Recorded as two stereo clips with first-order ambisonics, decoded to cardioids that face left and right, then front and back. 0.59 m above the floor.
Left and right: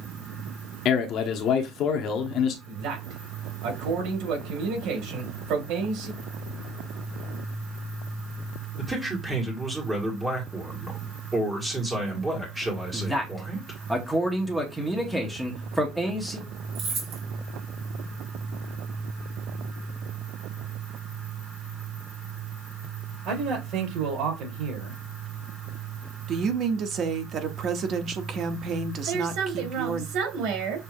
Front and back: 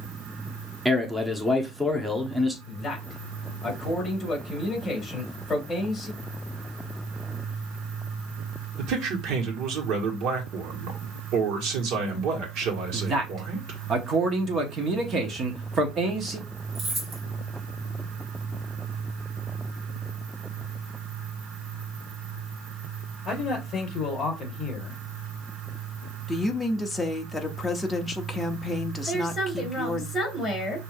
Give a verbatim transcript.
Eric led his wife Thorhild in his... That, according to a communication from A C... The picture painted was a rather black one. Or, since I am black, shall I say that, white? According to a communication from A C... I do not think you will often hear. Do you mean to say that a presidential campaign does There's not keep your... There's something wrong somewhere.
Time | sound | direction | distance
0.8 | a man speaking | 90° left | 1.0 m
2.7 | a man speaking | 75° right | 2 m
8.8 | a man speaking | 170° right | 1.6 m
12.9 | a man speaking | 170° right | 1.1 m
16.8 | keys jangling | 125° right | 2 m
23.2 | a man speaking | 55° right | 3 m
26.3 | a woman speaking | 75° right | 0.7 m
29.1 | a woman speaking | 75° right | 2.5 m